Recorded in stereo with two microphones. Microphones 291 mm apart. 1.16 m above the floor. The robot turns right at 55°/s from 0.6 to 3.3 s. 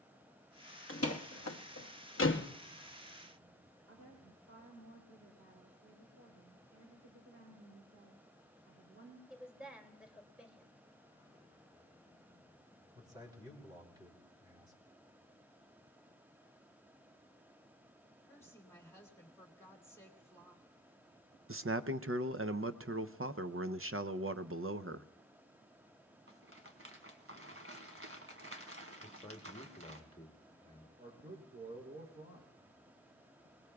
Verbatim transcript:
It was then that hook bit him. What side do you belong to? I asked. Percy, my husband, for God's sake, fly. The snapping turtle and a mud turtle father were in the shallow water below her. What side do you belong to? I asked. Are good boiled or fried?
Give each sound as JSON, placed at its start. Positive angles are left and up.
{"t": 0.9, "sound": "a door slam", "side_deg": 50, "distance_m": 0.8}
{"t": 3.9, "sound": "a woman speaking", "side_deg": -55, "distance_m": 3.0}
{"t": 9.3, "sound": "a woman speaking", "side_deg": -5, "distance_m": 2.5}
{"t": 12.9, "sound": "a man speaking", "side_deg": -15, "distance_m": 4.0}
{"t": 18.3, "sound": "a woman speaking", "side_deg": 10, "distance_m": 2.5}
{"t": 21.5, "sound": "a man speaking", "side_deg": -45, "distance_m": 0.6}
{"t": 26.3, "sound": "a rattle", "side_deg": -50, "distance_m": 1.4}
{"t": 29.0, "sound": "a man speaking", "side_deg": 15, "distance_m": 1.1}
{"t": 31.0, "sound": "a man speaking", "side_deg": -35, "distance_m": 3.0}